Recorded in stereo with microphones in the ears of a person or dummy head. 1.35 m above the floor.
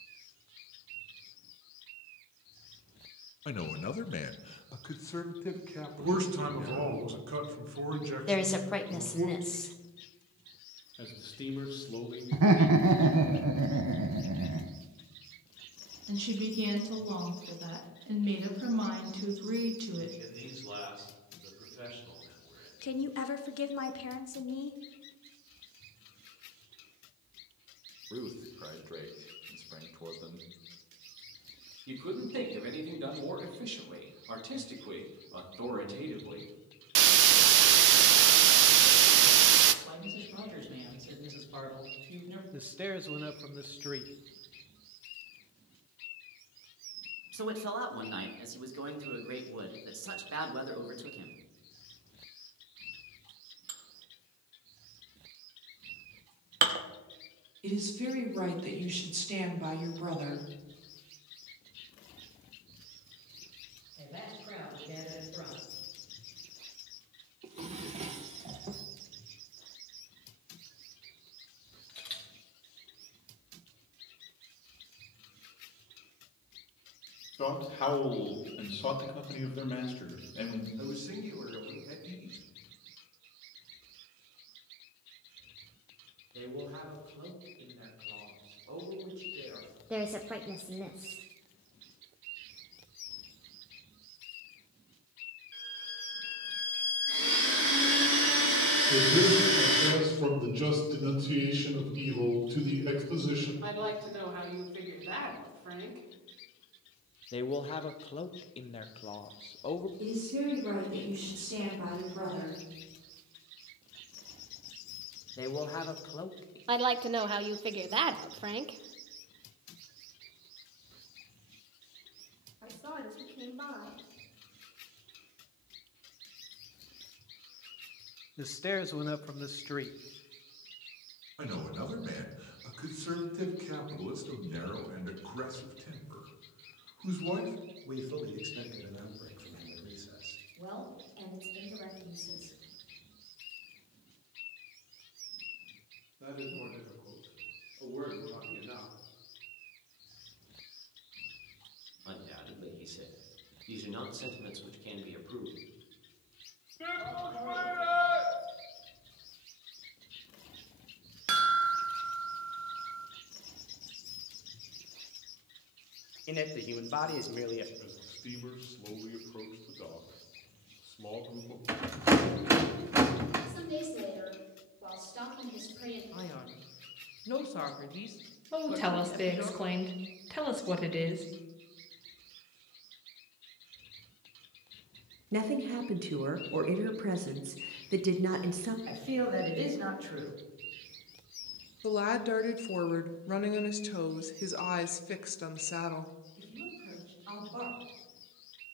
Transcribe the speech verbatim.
I know another man, a conservative capitalist. The worst time of all was a cut from four injections. There is a brightness in this. As the steamer slowly... And she began to long for that, and made up her mind to agree to it. And these last, the professional that we're in. Can you ever forgive my parents and me? Ruth, cried Drake, and sprang toward them. You couldn't think of anything done more efficiently, artistically, authoritatively. Why, Missus Rogers, ma'am, said Missus Bartle. You've never... The stairs went up from the street. So it fell out one night as he was going through a great wood that such bad weather overtook him. It is very right that you should stand by your brother. A vast crowd gathered in front. Dogs howled and sought the company of their master, and I was singularly at ease. They will have a cloak in their claws, over which they are. There is a brightness in this. Is this a pass from the just denunciation of evil to the exposition? I'd like to know how you figured that out, Frank. They will have a cloak in their claws. Over. It is very right that you should stand by your brother. They will have a cloak. I'd like to know how you figure that out, Frank. I saw it as we came by. The stairs went up from the street. I know another man, a conservative capitalist of narrow and aggressive temper, whose wife... We fully expected an outbreak from him at recess. Well, and its indirect uses. That is more difficult. A word would not be enough. Undoubtedly, he said. These are not sentiments which can be approved. In it, the human body is merely a... As the steamer slowly approached the dock, a small group of... Some days later, while stalking his prey in... Ion. No, Socrates. Oh, but tell us, they exclaimed. Tell us what it is. Nothing happened to her, or in her presence, that did not in some... I feel that it is not true. The lad darted forward, running on his toes, his eyes fixed on the saddle. If you approach, I'll bark.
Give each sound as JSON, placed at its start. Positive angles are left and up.
{"t": 3.5, "sound": "a man speaking", "side_deg": 30, "distance_m": 0.7}
{"t": 6.0, "sound": "a man speaking", "side_deg": -65, "distance_m": 1.6}
{"t": 8.3, "sound": "a woman speaking", "side_deg": 0, "distance_m": 1.2}
{"t": 11.0, "sound": "a man speaking", "side_deg": 20, "distance_m": 1.6}
{"t": 12.3, "sound": "laughter", "side_deg": -85, "distance_m": 0.8}
{"t": 16.1, "sound": "a woman speaking", "side_deg": -65, "distance_m": 1.6}
{"t": 20.2, "sound": "a man speaking", "side_deg": -75, "distance_m": 4.5}
{"t": 22.8, "sound": "a woman speaking", "side_deg": 70, "distance_m": 1.0}
{"t": 28.1, "sound": "a man speaking", "side_deg": -20, "distance_m": 1.0}
{"t": 31.9, "sound": "a man speaking", "side_deg": -65, "distance_m": 2.5}
{"t": 37.0, "sound": "a hiss", "side_deg": -65, "distance_m": 0.6}
{"t": 39.8, "sound": "a man speaking", "side_deg": -85, "distance_m": 2.5}
{"t": 42.5, "sound": "a man speaking", "side_deg": -10, "distance_m": 0.6}
{"t": 47.3, "sound": "a man speaking", "side_deg": -80, "distance_m": 1.6}
{"t": 53.7, "sound": "dishes clattering", "side_deg": -50, "distance_m": 1.1}
{"t": 57.6, "sound": "a woman speaking", "side_deg": -40, "distance_m": 3.0}
{"t": 64.0, "sound": "a man speaking", "side_deg": -35, "distance_m": 5.0}
{"t": 67.4, "sound": "a drawer", "side_deg": -30, "distance_m": 0.7}
{"t": 71.9, "sound": "a camera shutter", "side_deg": 5, "distance_m": 3.5}
{"t": 77.4, "sound": "a man speaking", "side_deg": 30, "distance_m": 2.0}
{"t": 80.8, "sound": "a man speaking", "side_deg": -80, "distance_m": 3.0}
{"t": 86.3, "sound": "a man speaking", "side_deg": -75, "distance_m": 3.5}
{"t": 89.9, "sound": "a woman speaking", "side_deg": -10, "distance_m": 0.7}
{"t": 95.5, "sound": "a violin", "side_deg": 5, "distance_m": 2.0}
{"t": 97.1, "sound": "a blender", "side_deg": -70, "distance_m": 6.0}
{"t": 98.9, "sound": "a man speaking", "side_deg": -35, "distance_m": 3.5}
{"t": 103.6, "sound": "a woman speaking", "side_deg": -70, "distance_m": 3.5}
{"t": 107.3, "sound": "a man speaking", "side_deg": 25, "distance_m": 0.7}
{"t": 110.0, "sound": "a woman speaking", "side_deg": -80, "distance_m": 3.5}
{"t": 115.4, "sound": "a man speaking", "side_deg": 20, "distance_m": 1.1}
{"t": 116.7, "sound": "a woman speaking", "side_deg": -30, "distance_m": 0.6}
{"t": 122.6, "sound": "a woman speaking", "side_deg": -30, "distance_m": 3.0}
{"t": 128.4, "sound": "a man speaking", "side_deg": 15, "distance_m": 0.5}
{"t": 131.4, "sound": "a man speaking", "side_deg": -65, "distance_m": 2.5}
{"t": 137.8, "sound": "a man speaking", "side_deg": -70, "distance_m": 2.0}
{"t": 140.6, "sound": "a woman speaking", "side_deg": -85, "distance_m": 3.5}
{"t": 146.2, "sound": "a woman speaking", "side_deg": -50, "distance_m": 1.7}
{"t": 152.1, "sound": "a man speaking", "side_deg": -80, "distance_m": 2.0}
{"t": 156.8, "sound": "a shout", "side_deg": 10, "distance_m": 4.0}
{"t": 161.3, "sound": "a chime", "side_deg": -75, "distance_m": 1.3}
{"t": 166.3, "sound": "a man speaking", "side_deg": 50, "distance_m": 1.0}
{"t": 167.8, "sound": "a man speaking", "side_deg": 15, "distance_m": 1.6}
{"t": 171.7, "sound": "a rattle", "side_deg": -15, "distance_m": 0.8}
{"t": 173.5, "sound": "a woman speaking", "side_deg": -55, "distance_m": 5.5}
{"t": 176.1, "sound": "a man speaking", "side_deg": 55, "distance_m": 1.2}
{"t": 178.5, "sound": "a woman speaking", "side_deg": -5, "distance_m": 1.4}
{"t": 185.3, "sound": "a woman speaking", "side_deg": -50, "distance_m": 0.8}
{"t": 188.9, "sound": "a man speaking", "side_deg": -65, "distance_m": 3.0}
{"t": 191.8, "sound": "a woman speaking", "side_deg": 50, "distance_m": 0.8}
{"t": 196.4, "sound": "a woman speaking", "side_deg": -90, "distance_m": 6.0}